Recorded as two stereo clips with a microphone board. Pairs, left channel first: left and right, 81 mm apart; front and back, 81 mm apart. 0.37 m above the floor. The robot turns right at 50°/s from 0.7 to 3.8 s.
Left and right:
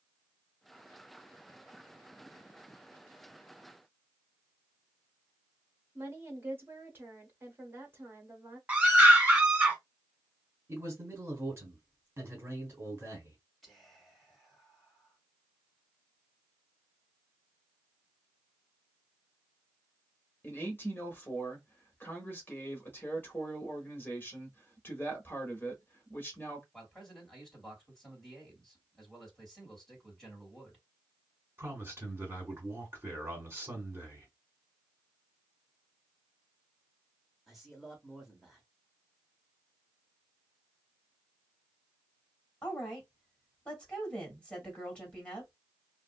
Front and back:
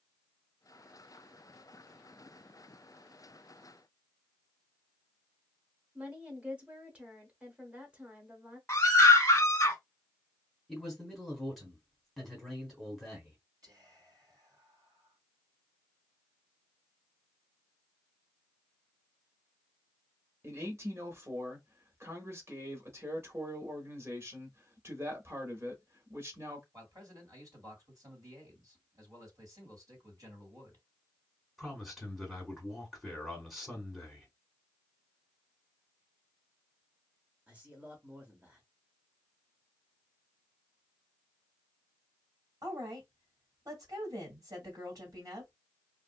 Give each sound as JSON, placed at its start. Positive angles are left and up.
{"t": 6.0, "sound": "a woman speaking", "azimuth_deg": -120, "distance_m": 1.1}
{"t": 8.7, "sound": "a scream", "azimuth_deg": -20, "distance_m": 1.1}
{"t": 10.7, "sound": "a man speaking", "azimuth_deg": -90, "distance_m": 1.4}
{"t": 13.6, "sound": "whispering", "azimuth_deg": 180, "distance_m": 1.7}
{"t": 20.4, "sound": "a man speaking", "azimuth_deg": 145, "distance_m": 1.1}
{"t": 26.7, "sound": "a man speaking", "azimuth_deg": 175, "distance_m": 2.0}
{"t": 31.6, "sound": "a man speaking", "azimuth_deg": -95, "distance_m": 1.6}
{"t": 37.5, "sound": "a man speaking", "azimuth_deg": -175, "distance_m": 0.9}
{"t": 42.6, "sound": "a woman speaking", "azimuth_deg": 165, "distance_m": 1.8}